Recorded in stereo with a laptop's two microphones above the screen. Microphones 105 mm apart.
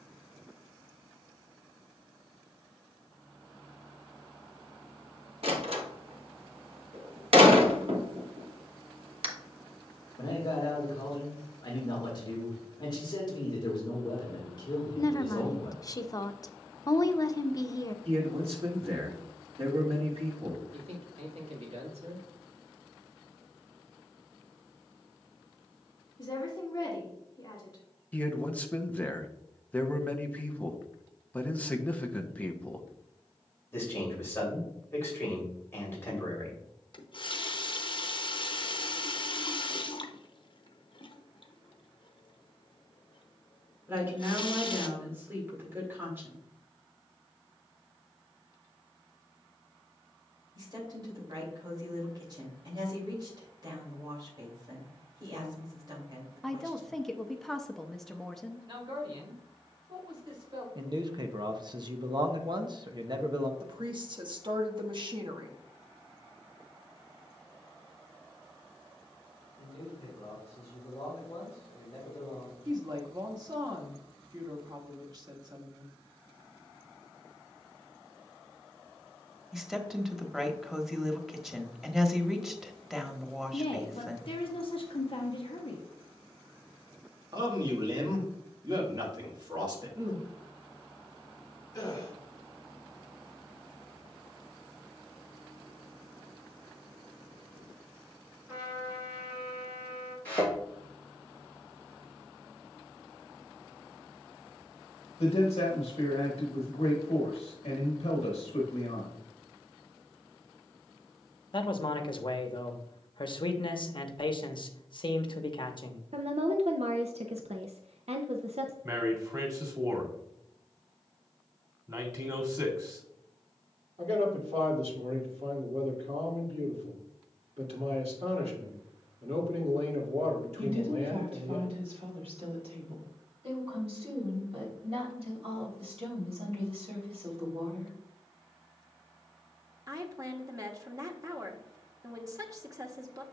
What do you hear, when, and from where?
5.4 s a door slam: 65° right (ahead or behind), 1.2 m
10.2 s a man speaking: 45° left (ahead or behind), 1.8 m
15.0 s a woman speaking: 35° left (ahead or behind), 0.7 m
18.1 s a man speaking: 65° right (ahead or behind), 2 m
20.7 s a man speaking: 75° right (ahead or behind), 1.7 m
26.2 s a woman speaking: 40° left (ahead or behind), 1.9 m
28.1 s a man speaking: 15° left (ahead or behind), 0.7 m
33.7 s a man speaking: 25° left (ahead or behind), 2.5 m
36.9 s a running tap: 50° left (ahead or behind), 0.7 m
43.9 s a woman speaking: 20° right (ahead or behind), 1.9 m
50.5 s a woman speaking: 40° right (ahead or behind), 2.5 m
56.4 s a woman speaking: 5° left (ahead or behind), 0.6 m
58.7 s a man speaking: 50° right (ahead or behind), 2 m
60.8 s a man speaking: 45° right (ahead or behind), 0.7 m
63.6 s a woman speaking: 50° right (ahead or behind), 1.1 m
69.6 s a man speaking: 25° left (ahead or behind), 3 m
72.7 s a woman speaking: 40° right (ahead or behind), 1.6 m
79.5 s a woman speaking: 5° right (ahead or behind), 1.2 m
83.5 s a woman speaking: 60° left (ahead or behind), 1.0 m
87.3 s a man speaking: 40° right (ahead or behind), 1.5 m
91.7 s a gasp: 35° left (ahead or behind), 1.4 m
98.5 s a trumpet: 20° right (ahead or behind), 2.5 m
100.2 s a thud: 15° left (ahead or behind), 3 m
105.2 s a man speaking: 75° left (ahead or behind), 1.6 m
111.5 s a man speaking: 50° left (ahead or behind), 0.9 m
116.1 s a woman speaking: 85° right, 0.6 m
118.8 s a man speaking: 35° right (ahead or behind), 2.5 m
124.0 s a man speaking: 80° right, 2.5 m
130.6 s a woman speaking: 70° right (ahead or behind), 3.5 m
133.4 s a woman speaking: 70° right (ahead or behind), 3.5 m
139.9 s a woman speaking: 35° right (ahead or behind), 1.2 m